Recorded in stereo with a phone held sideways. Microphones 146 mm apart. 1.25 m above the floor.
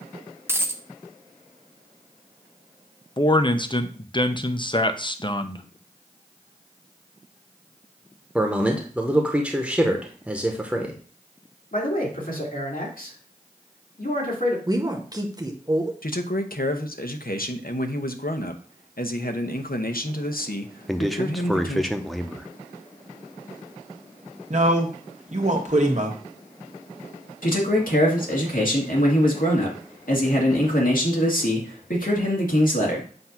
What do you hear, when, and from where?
0.5 s a dropped coin: 15° right (ahead or behind), 0.7 m
3.2 s a man speaking: 35° left (ahead or behind), 0.7 m
8.3 s a man speaking: 10° right (ahead or behind), 0.9 m
11.7 s a man speaking: 70° left (ahead or behind), 3 m
14.7 s a woman speaking: 25° right (ahead or behind), 0.9 m
16.0 s a man speaking: 75° left (ahead or behind), 0.9 m
20.9 s a man speaking: centre (ahead or behind), 0.7 m
24.5 s a man speaking: 55° right (ahead or behind), 1.4 m
27.4 s a man speaking: 70° left (ahead or behind), 2.0 m